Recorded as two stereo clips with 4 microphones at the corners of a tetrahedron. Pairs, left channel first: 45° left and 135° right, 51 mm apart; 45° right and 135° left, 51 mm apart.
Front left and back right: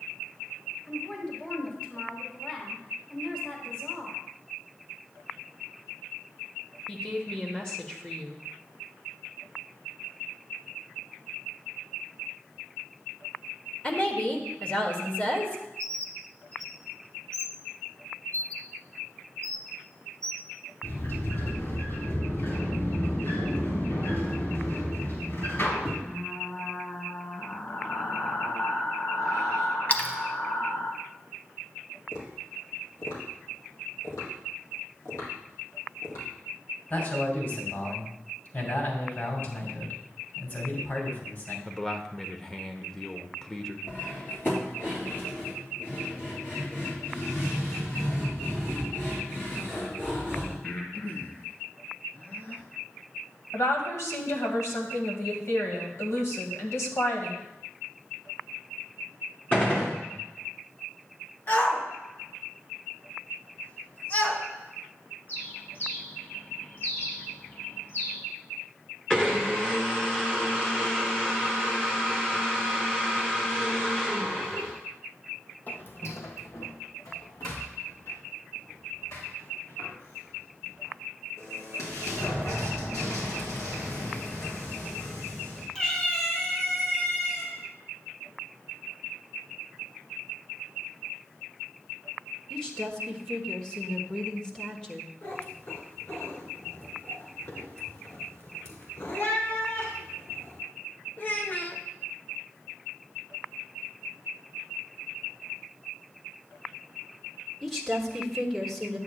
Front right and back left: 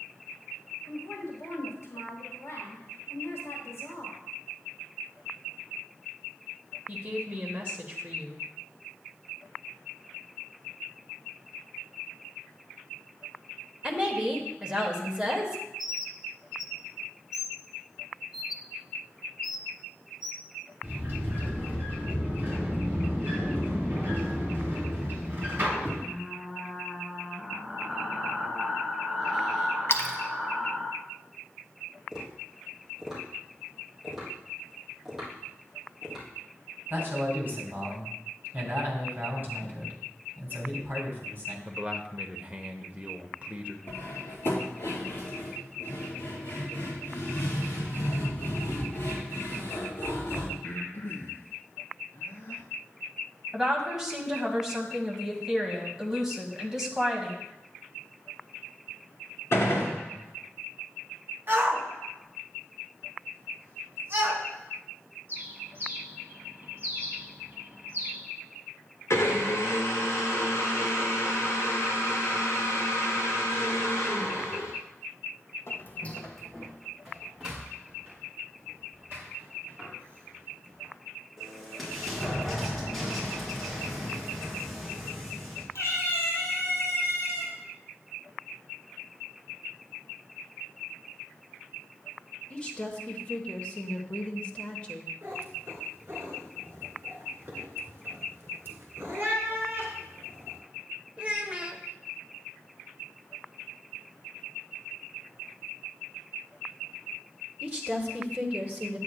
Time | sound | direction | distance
0.9 | a woman speaking | 15° right | 4.5 m
6.9 | a woman speaking | 105° left | 1.1 m
13.8 | a woman speaking | 80° left | 1.4 m
15.8 | a bird | 145° right | 0.9 m
20.8 | a sliding door | 85° left | 3.5 m
26.0 | frying | 50° left | 2 m
29.9 | a splash | 10° right | 0.9 m
32.1 | tapping | 50° left | 3.5 m
36.9 | a man speaking | 85° left | 3 m
41.6 | a man speaking | 115° left | 0.8 m
43.9 | cutlery clinking | straight ahead | 4.5 m
50.6 | breathing | 5° right | 2.0 m
53.5 | a woman speaking | 55° left | 1.8 m
59.5 | a gunshot | 15° right | 3.5 m
61.5 | a shout | 90° left | 2.5 m
65.3 | a bird | 90° left | 1.3 m
69.1 | a blender | 25° right | 2 m
75.7 | footsteps | 10° right | 1.2 m
81.4 | an explosion | 40° left | 4 m
85.8 | a cat meowing | 25° right | 4 m
92.5 | a woman speaking | 10° right | 1.3 m
95.2 | a cat meowing | 85° left | 2 m
101.2 | a child speaking | 80° left | 0.6 m
107.6 | a woman speaking | 135° left | 1.4 m